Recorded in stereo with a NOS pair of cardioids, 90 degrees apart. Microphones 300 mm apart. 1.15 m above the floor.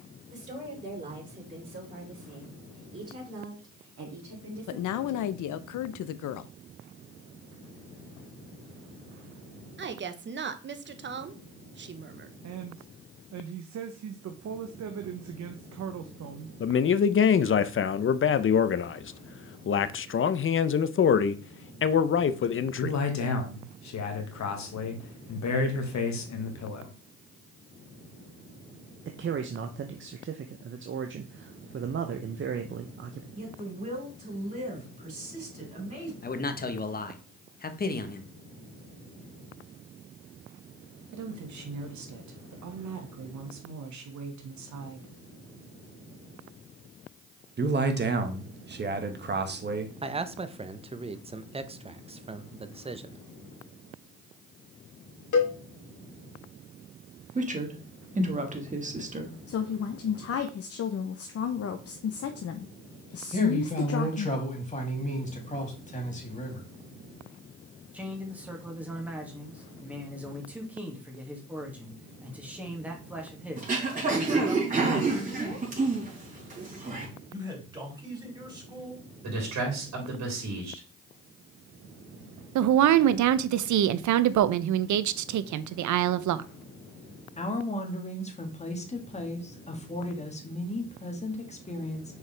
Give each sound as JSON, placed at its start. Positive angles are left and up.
{"t": 0.3, "sound": "a woman speaking", "azimuth_deg": -20, "distance_m": 4.0}
{"t": 4.7, "sound": "a woman speaking", "azimuth_deg": 70, "distance_m": 0.7}
{"t": 9.8, "sound": "a woman speaking", "azimuth_deg": -35, "distance_m": 1.0}
{"t": 12.4, "sound": "a man speaking", "azimuth_deg": -55, "distance_m": 0.9}
{"t": 16.6, "sound": "a man speaking", "azimuth_deg": 40, "distance_m": 0.7}
{"t": 22.8, "sound": "a man speaking", "azimuth_deg": 65, "distance_m": 1.8}
{"t": 29.1, "sound": "a man speaking", "azimuth_deg": -40, "distance_m": 0.7}
{"t": 33.4, "sound": "a woman speaking", "azimuth_deg": -20, "distance_m": 4.5}
{"t": 36.2, "sound": "a man speaking", "azimuth_deg": 30, "distance_m": 1.2}
{"t": 41.1, "sound": "a woman speaking", "azimuth_deg": -65, "distance_m": 1.8}
{"t": 47.6, "sound": "a man speaking", "azimuth_deg": -35, "distance_m": 1.4}
{"t": 50.0, "sound": "a man speaking", "azimuth_deg": -20, "distance_m": 0.8}
{"t": 55.3, "sound": "a cowbell", "azimuth_deg": 65, "distance_m": 2.5}
{"t": 57.4, "sound": "a woman speaking", "azimuth_deg": -25, "distance_m": 1.8}
{"t": 59.5, "sound": "a woman speaking", "azimuth_deg": 50, "distance_m": 0.8}
{"t": 63.3, "sound": "a man speaking", "azimuth_deg": 25, "distance_m": 3.0}
{"t": 67.9, "sound": "a man speaking", "azimuth_deg": -5, "distance_m": 2.0}
{"t": 73.6, "sound": "throat clearing", "azimuth_deg": -25, "distance_m": 3.5}
{"t": 77.3, "sound": "a man speaking", "azimuth_deg": -15, "distance_m": 3.5}
{"t": 79.2, "sound": "a man speaking", "azimuth_deg": -55, "distance_m": 3.5}
{"t": 82.5, "sound": "a woman speaking", "azimuth_deg": -65, "distance_m": 0.7}
{"t": 87.4, "sound": "a woman speaking", "azimuth_deg": 20, "distance_m": 1.7}